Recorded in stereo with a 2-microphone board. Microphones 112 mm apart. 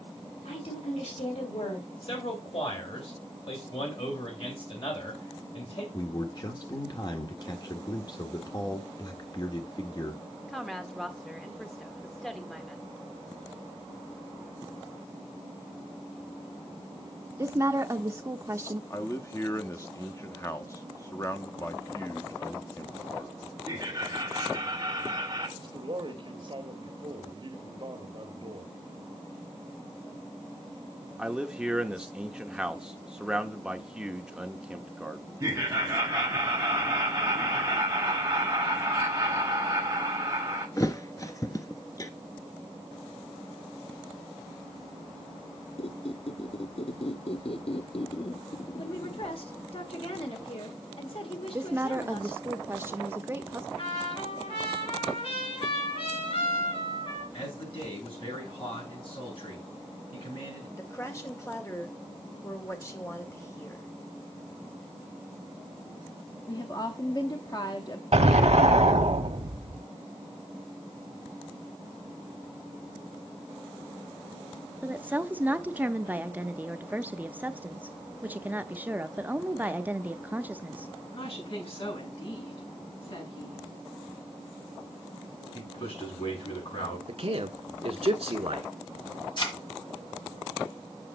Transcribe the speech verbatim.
I don't understand a word. Several choirs, placed one over against another, and take... We were just in time to catch a glimpse of the tall, black-bearded figure. Comrades Rossiter and Bristow have studied my men. This matter of the school question... I live here in this ancient house, surrounded by huge unkempt hearts. The warrior can silently pull and leave the guard on that door. I live here in this ancient house, surrounded by huge unkempt gardens. When we were dressed, Doctor Gannon appeared and said he wished to This matter of the school question was a great puzzle. As the day was very hot and sultry, he commanded... The crash and clatter were what she wanted to hear. We have often been deprived of... So that self is not determined by identity or diversity of substance, which you cannot be sure of, but only by identity of consciousness. I should think so indeed, said he. He pushed his way through the crowd. The camp is gypsy-like.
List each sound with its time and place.
0.5 s a woman speaking: 65° left (ahead or behind), 2.5 m
2.0 s a man speaking: 55° left (ahead or behind), 3 m
5.9 s a man speaking: 40° left (ahead or behind), 1.4 m
10.5 s a woman speaking: centre (ahead or behind), 1.4 m
17.4 s a woman speaking: 25° right (ahead or behind), 0.7 m
18.9 s a man speaking: 25° left (ahead or behind), 0.7 m
23.6 s laughter: 30° right (ahead or behind), 2 m
25.6 s a man speaking: 45° right (ahead or behind), 1.7 m
31.2 s a man speaking: 5° right (ahead or behind), 1.0 m
35.4 s laughter: 30° right (ahead or behind), 1.2 m
40.8 s a thud: 30° left (ahead or behind), 0.8 m
45.8 s a squeak: 55° left (ahead or behind), 0.5 m
48.8 s a woman speaking: 55° left (ahead or behind), 1.7 m
51.5 s a woman speaking: 20° right (ahead or behind), 0.6 m
53.8 s a trumpet: 55° left (ahead or behind), 5.5 m
57.3 s a man speaking: 50° left (ahead or behind), 7 m
60.8 s a woman speaking: 25° left (ahead or behind), 1.8 m
66.5 s a woman speaking: 35° left (ahead or behind), 0.9 m
68.1 s an explosion: 70° right (ahead or behind), 0.8 m
74.8 s a woman speaking: 15° right (ahead or behind), 0.5 m
81.1 s a woman speaking: 60° left (ahead or behind), 7 m
85.5 s a man speaking: 55° left (ahead or behind), 6 m
87.1 s a man speaking: 60° right (ahead or behind), 1.4 m
89.4 s a thud: 45° left (ahead or behind), 1.5 m